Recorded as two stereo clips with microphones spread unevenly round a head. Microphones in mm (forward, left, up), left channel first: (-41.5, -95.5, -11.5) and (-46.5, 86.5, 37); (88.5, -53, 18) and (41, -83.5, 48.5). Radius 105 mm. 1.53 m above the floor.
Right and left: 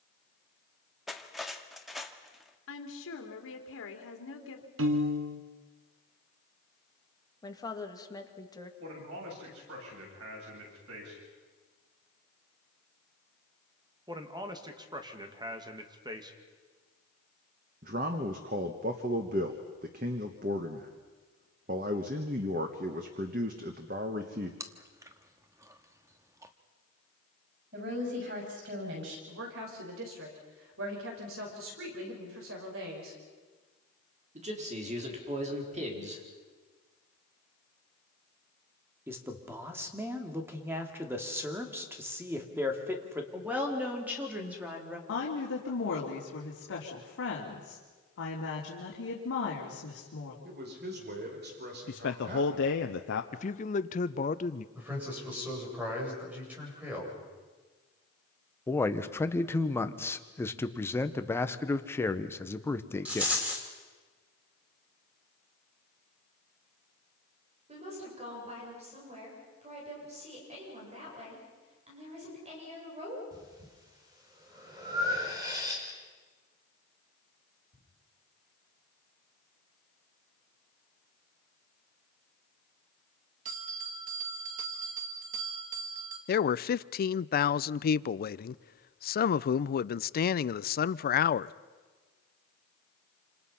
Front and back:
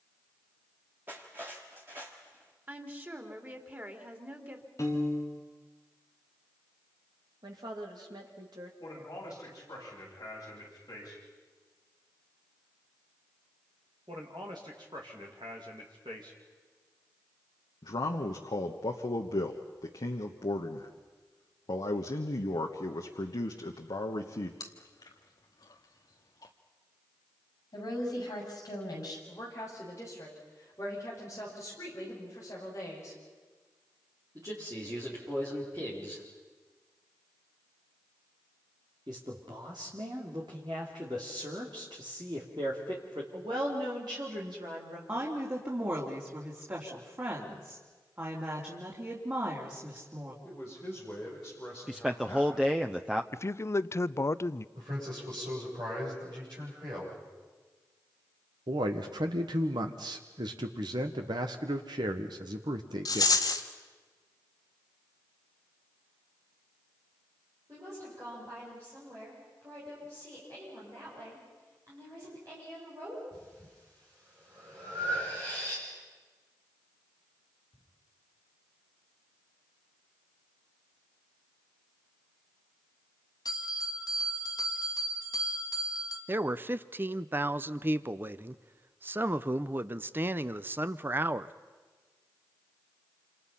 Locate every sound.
1.1 s cutlery clinking: 170° left, 1.5 m
2.7 s a woman speaking: 95° right, 3 m
4.8 s a piano: 95° left, 2 m
7.4 s a woman speaking: 160° right, 3 m
8.8 s a man speaking: 70° left, 9 m
14.1 s a man speaking: 160° left, 2.5 m
17.8 s a man speaking: 45° left, 1.3 m
24.6 s chewing: 75° left, 1.0 m
27.7 s a woman speaking: 50° left, 7 m
29.3 s a woman speaking: 95° left, 6.5 m
34.4 s a man speaking: 145° left, 5 m
39.1 s a man speaking: 165° left, 3 m
43.3 s a woman speaking: 175° left, 4.5 m
45.1 s a woman speaking: 105° right, 3.5 m
50.4 s a man speaking: 120° left, 5 m
51.9 s a man speaking: 65° right, 0.8 m
53.3 s a man speaking: 30° right, 0.6 m
54.8 s a man speaking: 170° left, 8 m
58.7 s a man speaking: 165° right, 1.4 m
63.0 s a rattle: 15° left, 1.9 m
67.7 s a woman speaking: 145° left, 8 m
73.3 s breathing: 160° left, 5.5 m
77.7 s ticking: 60° left, 8.5 m
83.5 s a bell: 35° left, 2 m
86.3 s a man speaking: 130° right, 0.5 m